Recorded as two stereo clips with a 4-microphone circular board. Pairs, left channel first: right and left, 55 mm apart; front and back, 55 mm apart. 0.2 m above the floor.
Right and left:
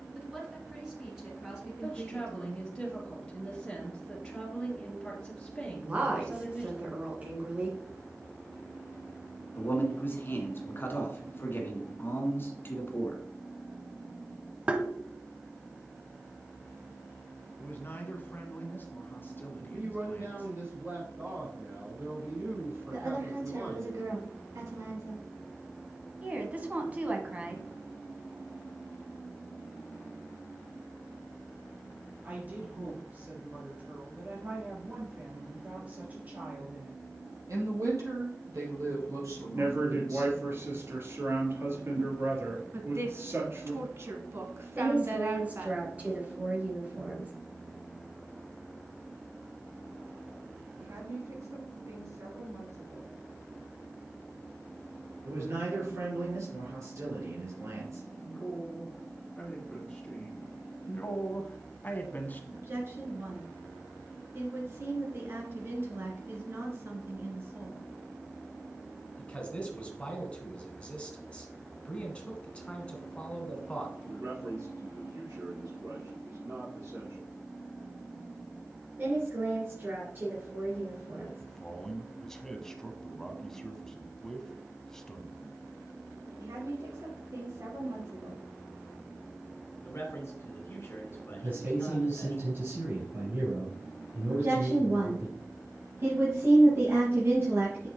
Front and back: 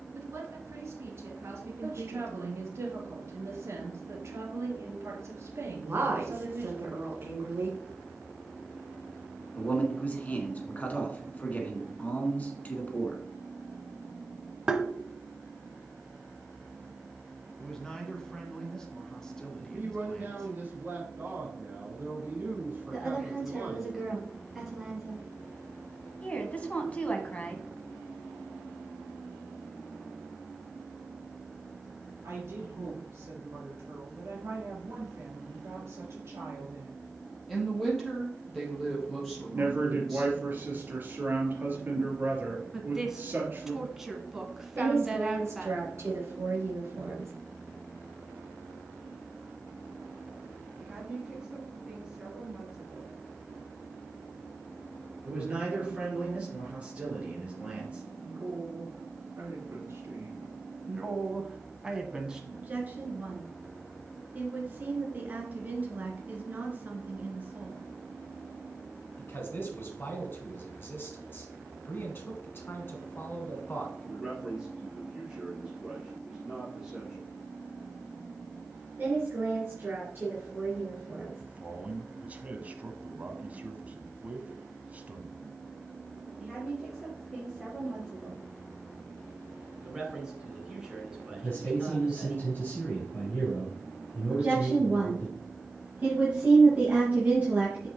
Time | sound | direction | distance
0.1 | a woman speaking | 175° left | 3 m
1.8 | a woman speaking | 165° right | 3 m
5.8 | a woman speaking | 150° left | 2.5 m
9.6 | a man speaking | 55° right | 1.9 m
14.7 | tapping | 130° left | 0.7 m
17.6 | a man speaking | 75° right | 1.8 m
19.6 | a man speaking | 135° left | 3.5 m
22.9 | a woman speaking | 90° left | 4 m
26.2 | a woman speaking | 45° left | 1.5 m
32.2 | a woman speaking | 145° left | 3 m
37.5 | a woman speaking | 85° left | 5 m
39.5 | a man speaking | 130° left | 3.5 m
42.7 | a woman speaking | 100° left | 1.4 m
44.8 | a woman speaking | 155° left | 3 m
50.8 | a woman speaking | 105° left | 3.5 m
55.2 | a man speaking | 115° left | 4 m
58.2 | a man speaking | 165° right | 2.5 m
60.8 | a man speaking | 115° right | 1.3 m
62.5 | a woman speaking | 125° left | 2.5 m
69.2 | a man speaking | 30° right | 2.0 m
74.1 | a man speaking | 105° left | 4 m
79.0 | a woman speaking | 135° left | 3.5 m
81.4 | a man speaking | 160° right | 1.1 m
86.4 | a woman speaking | 90° left | 4 m
89.8 | a man speaking | 110° right | 2 m
91.4 | a man speaking | 50° left | 3 m
94.3 | a woman speaking | 120° left | 3.5 m